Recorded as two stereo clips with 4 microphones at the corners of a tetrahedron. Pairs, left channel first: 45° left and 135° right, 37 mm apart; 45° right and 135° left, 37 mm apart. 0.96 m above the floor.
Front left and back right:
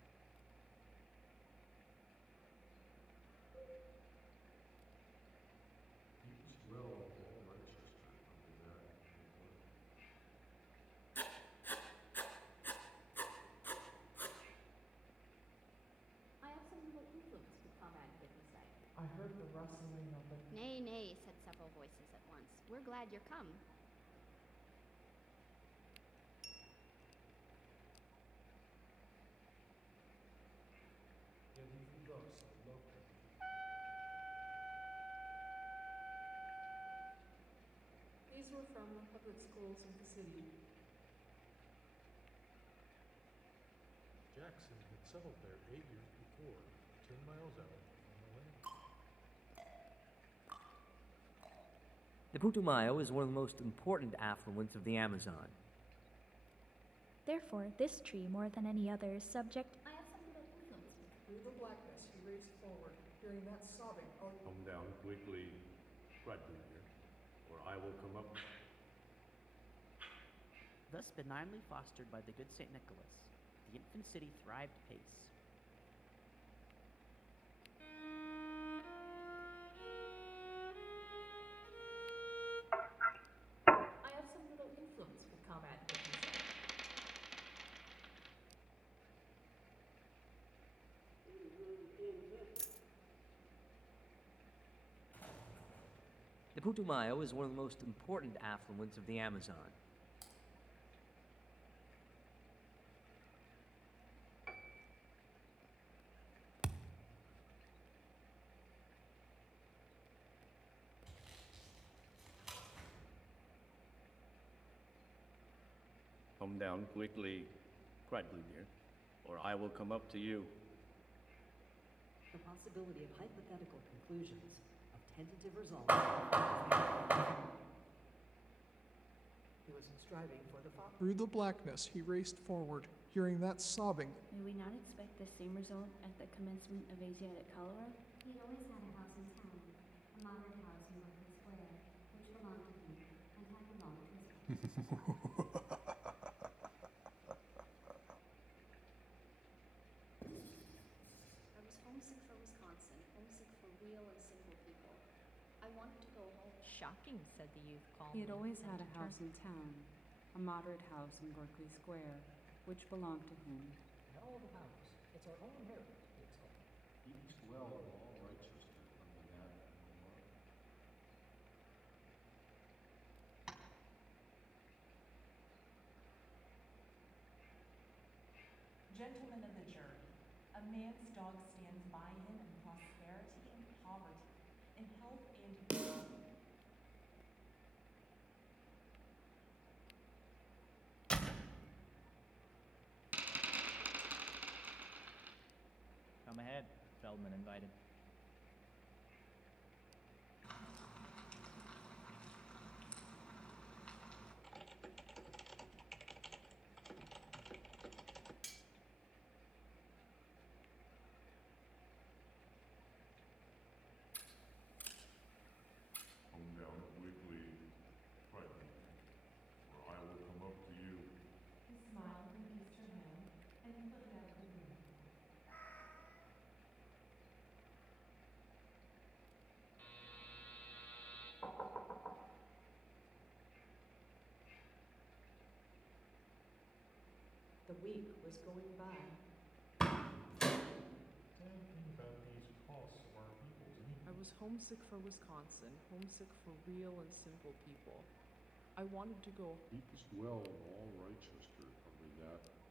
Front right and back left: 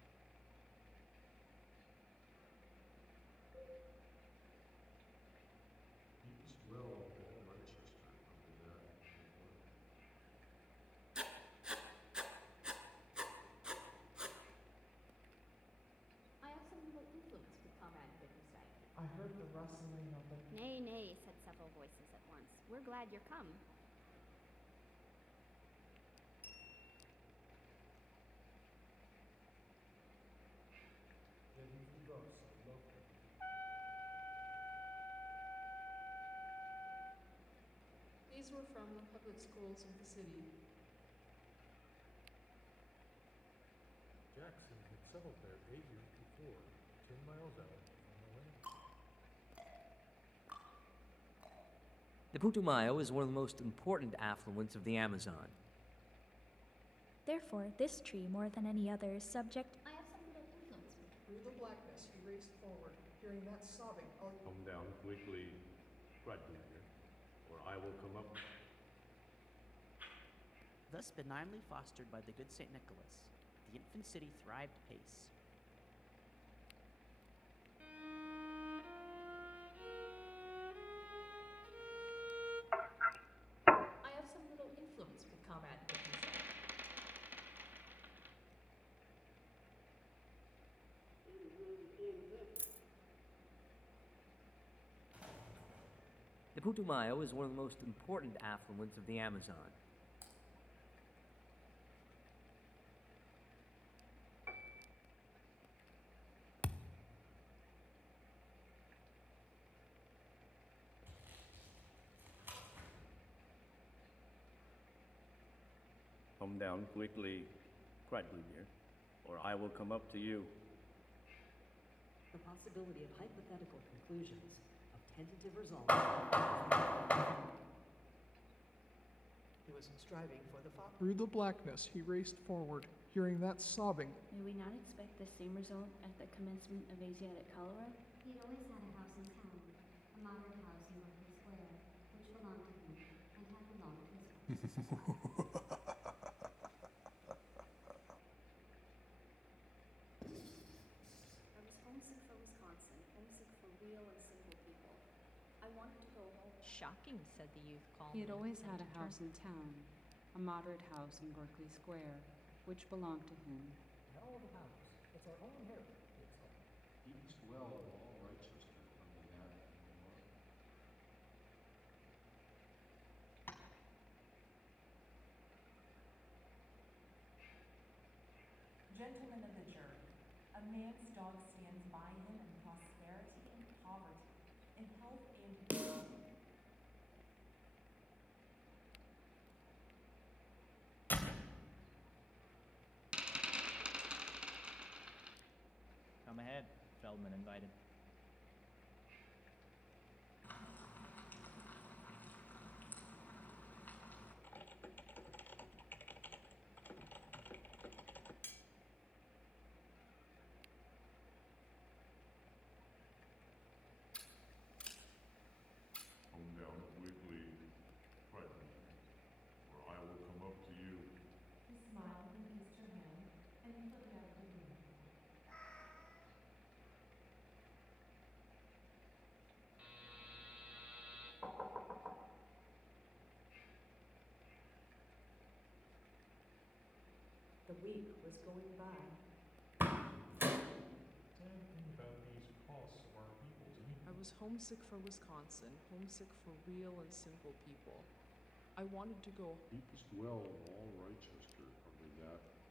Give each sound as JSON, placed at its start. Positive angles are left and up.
{"t": 3.5, "sound": "a cowbell", "azimuth_deg": 125, "distance_m": 7.5}
{"t": 6.2, "sound": "a man speaking", "azimuth_deg": 35, "distance_m": 9.5}
{"t": 11.2, "sound": "writing", "azimuth_deg": 70, "distance_m": 3.0}
{"t": 16.4, "sound": "a woman speaking", "azimuth_deg": -130, "distance_m": 3.0}
{"t": 18.9, "sound": "a woman speaking", "azimuth_deg": 20, "distance_m": 4.5}
{"t": 20.5, "sound": "a woman speaking", "azimuth_deg": 115, "distance_m": 1.1}
{"t": 26.4, "sound": "a clink", "azimuth_deg": -55, "distance_m": 4.0}
{"t": 31.5, "sound": "a man speaking", "azimuth_deg": 150, "distance_m": 4.5}
{"t": 33.4, "sound": "a trumpet", "azimuth_deg": -55, "distance_m": 1.5}
{"t": 38.3, "sound": "a woman speaking", "azimuth_deg": -130, "distance_m": 3.5}
{"t": 44.3, "sound": "a man speaking", "azimuth_deg": -70, "distance_m": 3.0}
{"t": 48.6, "sound": "ticking", "azimuth_deg": -175, "distance_m": 6.0}
{"t": 52.3, "sound": "a man speaking", "azimuth_deg": 35, "distance_m": 0.6}
{"t": 57.3, "sound": "a woman speaking", "azimuth_deg": -110, "distance_m": 0.6}
{"t": 59.9, "sound": "a woman speaking", "azimuth_deg": 20, "distance_m": 5.5}
{"t": 61.3, "sound": "a woman speaking", "azimuth_deg": 70, "distance_m": 5.0}
{"t": 64.5, "sound": "a man speaking", "azimuth_deg": -100, "distance_m": 3.0}
{"t": 68.3, "sound": "a whoosh", "azimuth_deg": 175, "distance_m": 6.5}
{"t": 70.9, "sound": "a man speaking", "azimuth_deg": 25, "distance_m": 0.8}
{"t": 77.8, "sound": "a violin", "azimuth_deg": 85, "distance_m": 1.2}
{"t": 82.7, "sound": "hammering", "azimuth_deg": 55, "distance_m": 0.5}
{"t": 84.0, "sound": "a woman speaking", "azimuth_deg": -145, "distance_m": 4.0}
{"t": 85.9, "sound": "a rattle", "azimuth_deg": 150, "distance_m": 1.7}
{"t": 91.2, "sound": "a man speaking", "azimuth_deg": -165, "distance_m": 3.0}
{"t": 92.6, "sound": "a dropped coin", "azimuth_deg": 120, "distance_m": 0.6}
{"t": 95.1, "sound": "an explosion", "azimuth_deg": 80, "distance_m": 6.5}
{"t": 96.5, "sound": "a man speaking", "azimuth_deg": -15, "distance_m": 0.8}
{"t": 100.2, "sound": "typing on a keyboard", "azimuth_deg": 140, "distance_m": 3.5}
{"t": 104.5, "sound": "a piano", "azimuth_deg": 140, "distance_m": 2.0}
{"t": 106.6, "sound": "a thud", "azimuth_deg": -80, "distance_m": 0.6}
{"t": 111.1, "sound": "sawing", "azimuth_deg": 145, "distance_m": 9.5}
{"t": 116.4, "sound": "a man speaking", "azimuth_deg": -60, "distance_m": 1.1}
{"t": 122.3, "sound": "a man speaking", "azimuth_deg": -90, "distance_m": 3.0}
{"t": 125.9, "sound": "hammering", "azimuth_deg": -95, "distance_m": 3.0}
{"t": 129.7, "sound": "a man speaking", "azimuth_deg": -135, "distance_m": 2.5}
{"t": 131.0, "sound": "a woman speaking", "azimuth_deg": -45, "distance_m": 0.8}
{"t": 134.3, "sound": "a woman speaking", "azimuth_deg": 5, "distance_m": 2.0}
{"t": 138.2, "sound": "a woman speaking", "azimuth_deg": 75, "distance_m": 8.0}
{"t": 144.5, "sound": "laughter", "azimuth_deg": -160, "distance_m": 0.5}
{"t": 150.2, "sound": "writing", "azimuth_deg": 30, "distance_m": 6.5}
{"t": 151.6, "sound": "a woman speaking", "azimuth_deg": 165, "distance_m": 3.0}
{"t": 156.6, "sound": "a woman speaking", "azimuth_deg": 10, "distance_m": 1.2}
{"t": 158.1, "sound": "a woman speaking", "azimuth_deg": 70, "distance_m": 1.3}
{"t": 164.1, "sound": "a man speaking", "azimuth_deg": -75, "distance_m": 3.5}
{"t": 167.1, "sound": "a man speaking", "azimuth_deg": 15, "distance_m": 5.5}
{"t": 173.5, "sound": "tapping", "azimuth_deg": -60, "distance_m": 3.5}
{"t": 178.9, "sound": "a woman speaking", "azimuth_deg": 110, "distance_m": 5.5}
{"t": 185.7, "sound": "a snare drum", "azimuth_deg": 175, "distance_m": 2.5}
{"t": 191.1, "sound": "a door slam", "azimuth_deg": -15, "distance_m": 3.0}
{"t": 193.1, "sound": "a rattle", "azimuth_deg": -165, "distance_m": 2.5}
{"t": 196.3, "sound": "a man speaking", "azimuth_deg": 10, "distance_m": 1.1}
{"t": 200.4, "sound": "frying", "azimuth_deg": -10, "distance_m": 3.5}
{"t": 204.4, "sound": "typing on a keyboard", "azimuth_deg": -35, "distance_m": 1.0}
{"t": 208.4, "sound": "cutlery clinking", "azimuth_deg": -45, "distance_m": 1.3}
{"t": 214.1, "sound": "scissors", "azimuth_deg": 15, "distance_m": 5.5}
{"t": 216.3, "sound": "a man speaking", "azimuth_deg": 55, "distance_m": 6.0}
{"t": 221.7, "sound": "a woman speaking", "azimuth_deg": 100, "distance_m": 7.0}
{"t": 225.5, "sound": "a cat meowing", "azimuth_deg": 20, "distance_m": 2.5}
{"t": 229.8, "sound": "a buzzer", "azimuth_deg": 80, "distance_m": 5.5}
{"t": 231.4, "sound": "knocking", "azimuth_deg": 60, "distance_m": 3.5}
{"t": 237.7, "sound": "a woman speaking", "azimuth_deg": 115, "distance_m": 4.0}
{"t": 239.8, "sound": "a door slam", "azimuth_deg": 120, "distance_m": 2.5}
{"t": 241.3, "sound": "a man speaking", "azimuth_deg": 25, "distance_m": 5.0}
{"t": 244.1, "sound": "a woman speaking", "azimuth_deg": -110, "distance_m": 1.1}
{"t": 249.7, "sound": "a man speaking", "azimuth_deg": -95, "distance_m": 1.8}